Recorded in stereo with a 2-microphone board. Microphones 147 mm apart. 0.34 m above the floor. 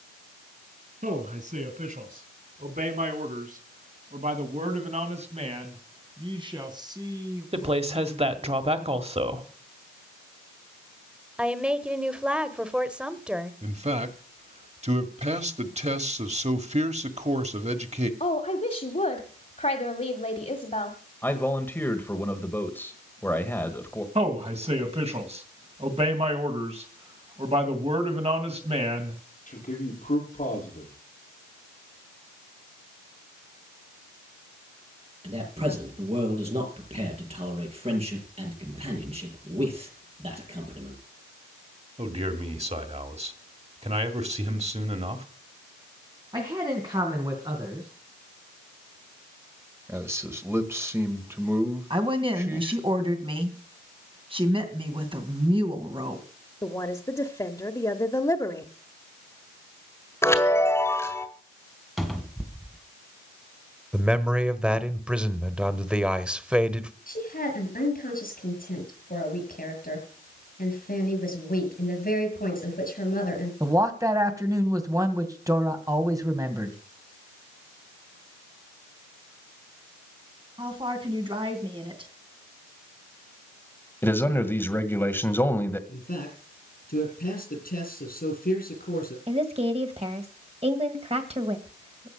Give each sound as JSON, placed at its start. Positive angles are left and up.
{"t": 1.0, "sound": "a man speaking", "side_deg": -60, "distance_m": 3.0}
{"t": 7.5, "sound": "a woman speaking", "side_deg": -45, "distance_m": 1.4}
{"t": 11.4, "sound": "a woman speaking", "side_deg": -5, "distance_m": 1.1}
{"t": 13.6, "sound": "a man speaking", "side_deg": -50, "distance_m": 1.3}
{"t": 18.2, "sound": "a woman speaking", "side_deg": 60, "distance_m": 1.4}
{"t": 21.2, "sound": "a man speaking", "side_deg": 15, "distance_m": 1.7}
{"t": 24.1, "sound": "a man speaking", "side_deg": -45, "distance_m": 3.0}
{"t": 29.5, "sound": "a man speaking", "side_deg": 60, "distance_m": 8.5}
{"t": 35.2, "sound": "a man speaking", "side_deg": -45, "distance_m": 5.5}
{"t": 42.0, "sound": "a man speaking", "side_deg": -45, "distance_m": 1.8}
{"t": 46.3, "sound": "a man speaking", "side_deg": -30, "distance_m": 3.0}
{"t": 49.9, "sound": "a man speaking", "side_deg": -15, "distance_m": 1.7}
{"t": 51.9, "sound": "a woman speaking", "side_deg": -35, "distance_m": 2.5}
{"t": 56.6, "sound": "a woman speaking", "side_deg": 25, "distance_m": 1.0}
{"t": 60.2, "sound": "a chime", "side_deg": 20, "distance_m": 1.6}
{"t": 62.0, "sound": "a cupboard door", "side_deg": 0, "distance_m": 2.0}
{"t": 63.9, "sound": "a man speaking", "side_deg": -5, "distance_m": 1.1}
{"t": 67.1, "sound": "a woman speaking", "side_deg": 75, "distance_m": 7.0}
{"t": 73.6, "sound": "a man speaking", "side_deg": -20, "distance_m": 2.0}
{"t": 80.6, "sound": "a woman speaking", "side_deg": -35, "distance_m": 3.0}
{"t": 84.0, "sound": "a man speaking", "side_deg": 15, "distance_m": 1.6}
{"t": 85.9, "sound": "a man speaking", "side_deg": 80, "distance_m": 7.0}
{"t": 89.3, "sound": "a woman speaking", "side_deg": -45, "distance_m": 1.6}